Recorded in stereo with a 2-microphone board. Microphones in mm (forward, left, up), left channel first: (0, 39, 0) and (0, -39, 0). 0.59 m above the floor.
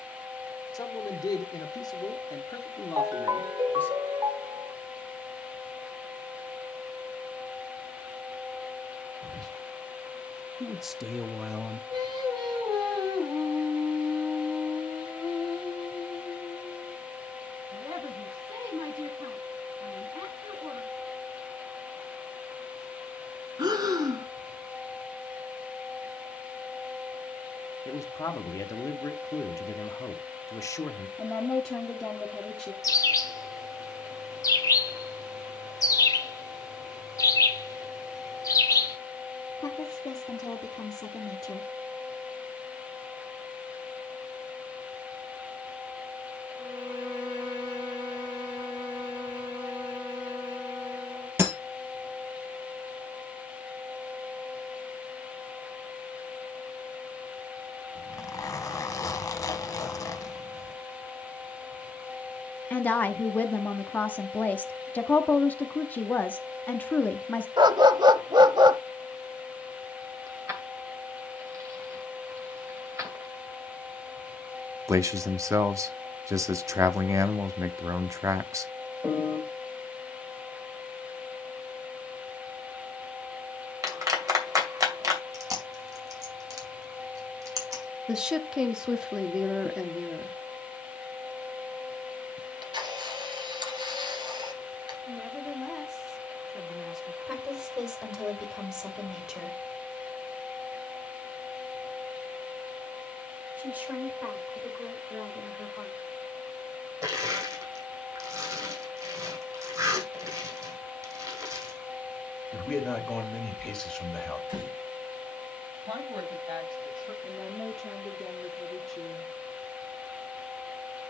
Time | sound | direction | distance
0.7 | a man speaking | 50° left (ahead or behind) | 1.5 m
3.0 | a ringtone | 55° right (ahead or behind) | 1.0 m
9.2 | whispering | 50° right (ahead or behind) | 3 m
10.6 | a man speaking | 5° right (ahead or behind) | 0.6 m
11.9 | singing | 70° right (ahead or behind) | 3 m
17.7 | a woman speaking | 70° right (ahead or behind) | 6.5 m
23.6 | breathing | 60° right (ahead or behind) | 0.9 m
27.9 | a man speaking | 40° left (ahead or behind) | 1.0 m
31.2 | a woman speaking | 5° left (ahead or behind) | 1.5 m
32.8 | a bird | 45° left (ahead or behind) | 1.6 m
39.6 | a woman speaking | 40° left (ahead or behind) | 1.1 m
46.6 | a violin | 50° right (ahead or behind) | 4.5 m
51.4 | breaking glass | 30° right (ahead or behind) | 1.9 m
58.0 | a zipper | 45° left (ahead or behind) | 0.9 m
62.7 | a woman speaking | 20° left (ahead or behind) | 0.8 m
67.6 | a dog barking | 60° right (ahead or behind) | 0.5 m
70.3 | keys jangling | 40° right (ahead or behind) | 2 m
74.9 | a man speaking | 40° right (ahead or behind) | 0.7 m
79.0 | a piano | 25° right (ahead or behind) | 2.5 m
83.8 | a clap | 45° right (ahead or behind) | 2.5 m
85.3 | chewing | 45° right (ahead or behind) | 3 m
88.1 | a woman speaking | 10° right (ahead or behind) | 1.0 m
92.4 | a camera shutter | 70° right (ahead or behind) | 2.5 m
95.1 | a woman speaking | 5° right (ahead or behind) | 1.9 m
97.3 | a woman speaking | 10° right (ahead or behind) | 2 m
103.6 | a woman speaking | 20° right (ahead or behind) | 2.5 m
107.0 | crushing | 40° right (ahead or behind) | 4 m
112.5 | a man speaking | 10° left (ahead or behind) | 1.9 m
114.5 | a door slam | 75° right (ahead or behind) | 6 m
115.8 | a woman speaking | 80° right | 3 m
117.2 | a woman speaking | 5° left (ahead or behind) | 1.0 m